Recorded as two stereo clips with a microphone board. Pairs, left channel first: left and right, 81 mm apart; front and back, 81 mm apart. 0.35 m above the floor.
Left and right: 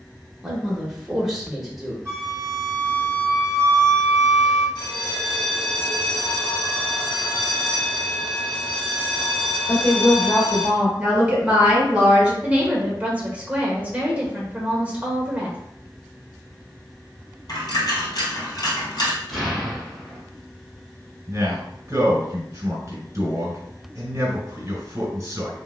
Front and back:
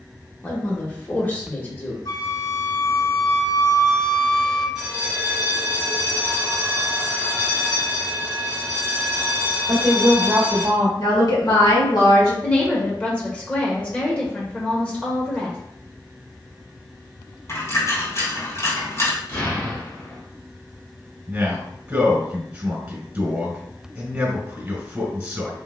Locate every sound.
0.4 s a man speaking: 10° right, 1.0 m
2.0 s a flute: 15° left, 1.6 m
4.8 s a bell: 95° left, 1.1 m
9.7 s a woman speaking: 175° left, 1.0 m
11.0 s a woman speaking: 10° right, 1.9 m
12.4 s a woman speaking: 50° right, 0.9 m
17.5 s a dropped coin: 50° left, 1.5 m
19.3 s an explosion: straight ahead, 1.3 m
21.3 s a man speaking: 125° right, 1.3 m